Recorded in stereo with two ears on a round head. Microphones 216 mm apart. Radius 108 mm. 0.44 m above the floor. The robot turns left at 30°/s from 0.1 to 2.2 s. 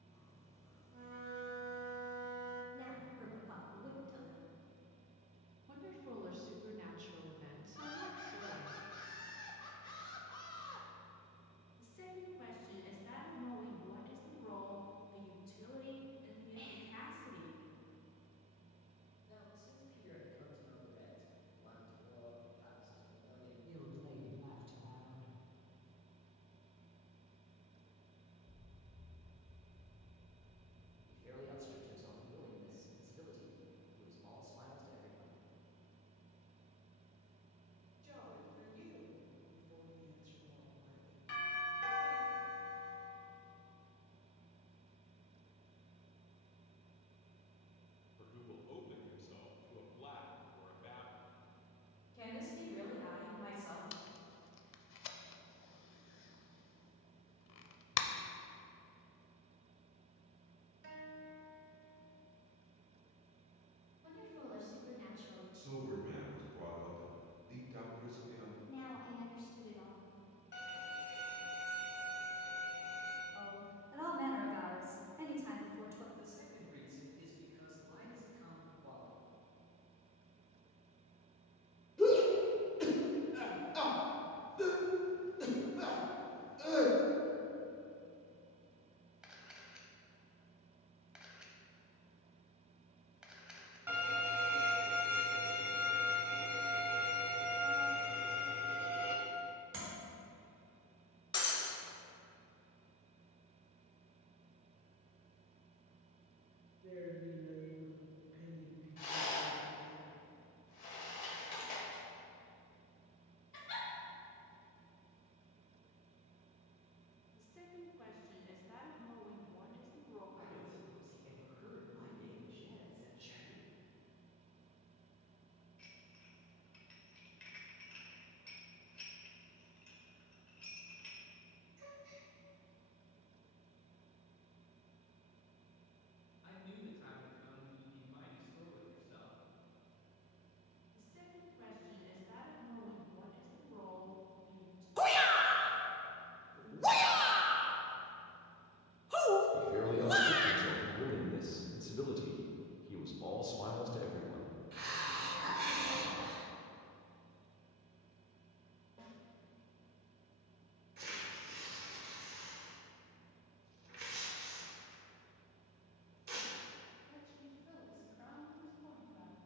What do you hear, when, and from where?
0.9 s a flute: 30° right, 0.7 m; by 2.6 s 70° right, 0.7 m
2.7 s a woman speaking: 15° right (ahead or behind), 1.2 m
5.7 s a woman speaking: 30° right (ahead or behind), 0.8 m
7.8 s laughter: 15° left (ahead or behind), 0.7 m
11.8 s a woman speaking: 35° left (ahead or behind), 1.3 m
16.6 s whispering: 20° right (ahead or behind), 0.8 m
19.3 s a man speaking: 35° left (ahead or behind), 2 m
23.6 s a woman speaking: 20° right (ahead or behind), 1.3 m
28.5 s an explosion: 15° left (ahead or behind), 1.3 m
31.1 s a man speaking: 15° right (ahead or behind), 1.3 m
38.0 s a woman speaking: 30° right (ahead or behind), 1.7 m
41.3 s a doorbell: 45° left (ahead or behind), 1.8 m
48.2 s a man speaking: 25° left (ahead or behind), 0.8 m
52.1 s a woman speaking: 15° left (ahead or behind), 1.6 m
53.9 s tape being pulled: 50° left (ahead or behind), 0.5 m
60.8 s a guitar: 50° right (ahead or behind), 1.1 m
64.0 s a woman speaking: 30° right (ahead or behind), 2.5 m
65.5 s a man speaking: 40° right (ahead or behind), 2 m
68.6 s a woman speaking: 15° left (ahead or behind), 0.9 m
70.5 s a violin: 40° left (ahead or behind), 1.2 m
73.3 s a woman speaking: 10° right (ahead or behind), 1.1 m
76.2 s a man speaking: 60° right (ahead or behind), 1.4 m
82.0 s a shout: centre (ahead or behind), 1.6 m
89.2 s a camera shutter: 5° right (ahead or behind), 0.8 m
93.9 s a violin: 10° right (ahead or behind), 0.9 m
99.7 s tapping: 50° right (ahead or behind), 2.0 m
101.3 s breaking glass: 20° left (ahead or behind), 1.1 m
106.8 s a woman speaking: 50° right (ahead or behind), 1.6 m
109.0 s a rattle: 30° left (ahead or behind), 1.6 m
113.5 s a giggle: 50° left (ahead or behind), 1.9 m
117.3 s a woman speaking: centre (ahead or behind), 0.8 m
120.4 s a woman speaking: 20° right (ahead or behind), 1.4 m
123.2 s whispering: 25° right (ahead or behind), 1.4 m
125.8 s dishes clattering: 5° left (ahead or behind), 1.0 m
131.8 s a gasp: 60° right (ahead or behind), 1.3 m
136.4 s a man speaking: 50° left (ahead or behind), 1.7 m
140.9 s a woman speaking: 50° right (ahead or behind), 1.8 m
145.0 s a shout: centre (ahead or behind), 0.7 m
149.5 s a man speaking: 15° left (ahead or behind), 0.8 m
154.7 s a hiss: 40° right (ahead or behind), 0.6 m
159.0 s a snare drum: 20° right (ahead or behind), 1.4 m
161.0 s tearing paper: 40° right (ahead or behind), 1.2 m
167.1 s a woman speaking: 10° left (ahead or behind), 2.5 m